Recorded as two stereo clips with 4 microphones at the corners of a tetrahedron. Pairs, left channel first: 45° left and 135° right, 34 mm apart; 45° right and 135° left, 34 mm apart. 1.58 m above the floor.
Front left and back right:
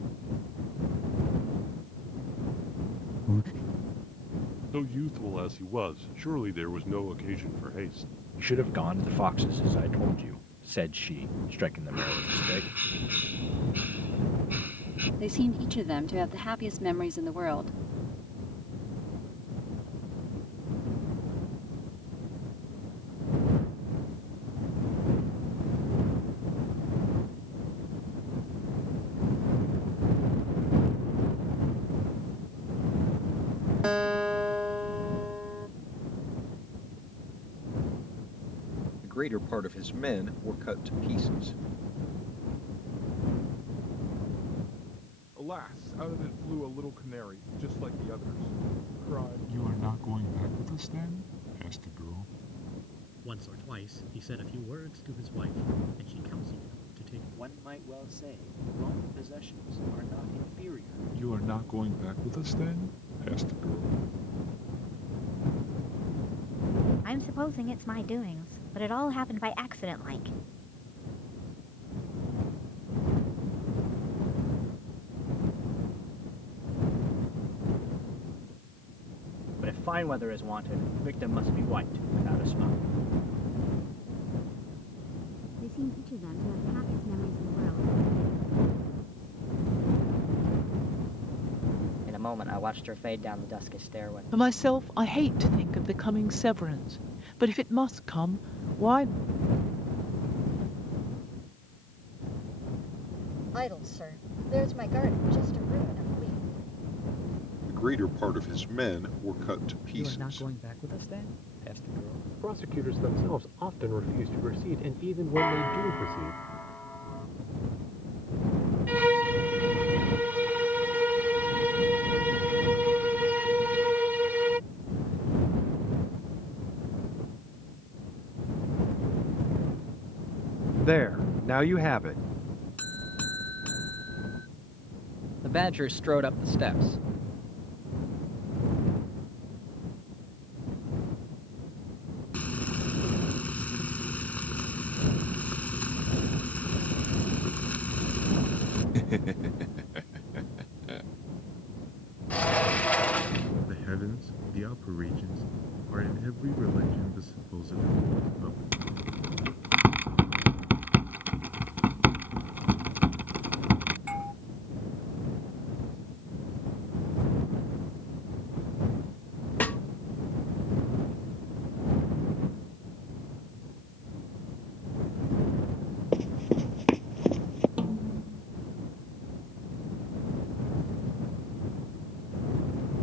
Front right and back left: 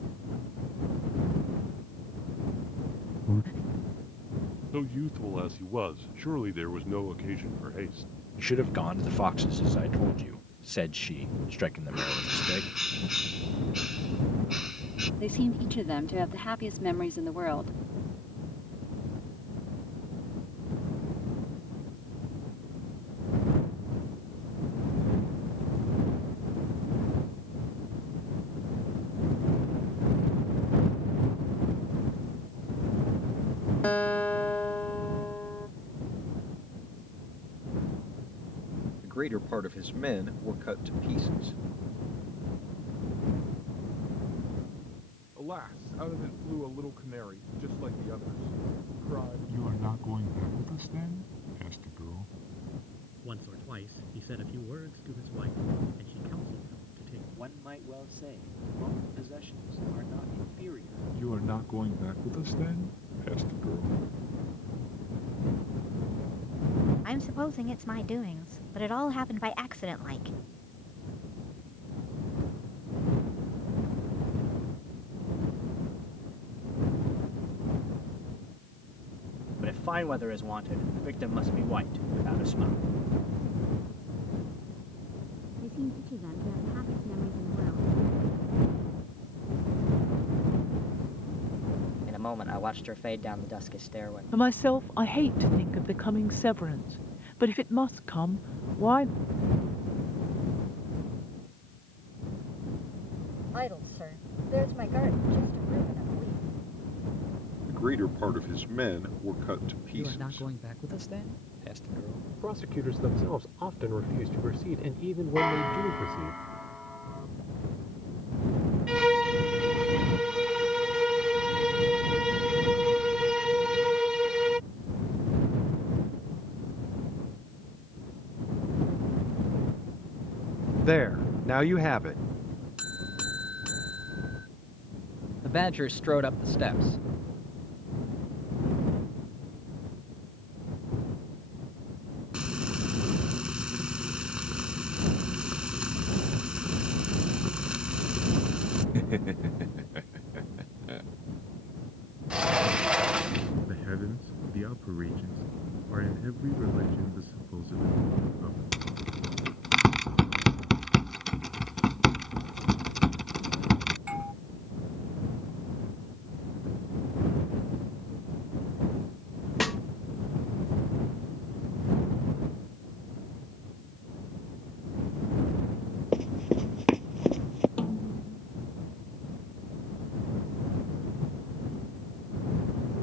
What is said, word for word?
So youthful as he was, surely there was no occasion for haste. You should have gone to the foxes as I told you, said she, striking the mare with a stick. They seemed each of them to have the happiest memories in the world. The greater part of his men were cut to pieces. Alas, out of it flew a little canary, just like the others, who cried, "You are not going back with us, then?" asked the girl. Once or twice he said a few words to his wife, and she counseled him to take... One might well say Roman possessions are not inferior. "You are not going back with us, then?" asked the girl. I'm supposing it's my doings, but it all happened by accident-like. But if fine weather is wanted, the victim must be white, without a smile. They seem each of them to have the happiest memories in the world. In a moment, I watched her fade down the dusky stairway. For myself, I hate to think of the coming severance, but if it must come, why... Idle, sir. There's my garden, just a ruin of leaf. The greater part of his men were cut to pieces. "You are not going back with us, then?" asked the girl. Prosecutors themselves often refuse to proceed, and even when they do proceed... There, now you have it. The badger strode up the steps. The heavens, the upper regions, are in every religion the supposed abode of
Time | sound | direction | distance
3.3 | breathing | 20° right | ?
4.7 | a man speaking | 170° left | ?
8.4 | a man speaking | 120° right | ?
11.9 | a bird | 150° right | ?
15.2 | a woman speaking | 80° right | ?
33.8 | a guitar | 80° right | ?
39.0 | a man speaking | 95° left | ?
45.4 | a man speaking | 145° left | ?
49.5 | a man speaking | 150° left | ?
53.2 | a man speaking | 145° left | ?
57.4 | a man speaking | 170° left | ?
61.1 | a man speaking | 45° right | ?
67.0 | a woman speaking | 10° left | ?
79.6 | a man speaking | 165° right | ?
85.6 | a woman speaking | 105° left | ?
92.1 | a man speaking | 100° right | ?
94.3 | a woman speaking | 60° right | ?
103.5 | a woman speaking | 150° left | ?
107.7 | a man speaking | 135° left | ?
109.9 | a man speaking | 45° left | ?
112.4 | a man speaking | 170° right | ?
115.3 | a bell | 65° left | ?
118.9 | a violin | 160° right | ?
130.8 | a man speaking | 10° left | ?
132.8 | a buzzer | 80° left | ?
135.4 | a man speaking | 90° right | ?
142.3 | frying | 75° left | ?
148.9 | laughter | 135° left | ?
152.3 | a sliding door | 80° left | ?
153.7 | a man speaking | 165° left | ?
158.7 | a rattle | 125° right | ?
164.1 | a doorbell | 175° right | ?
169.6 | a snare drum | 40° left | ?
176.1 | running footsteps | 160° left | ?
177.8 | a snare drum | 90° right | ?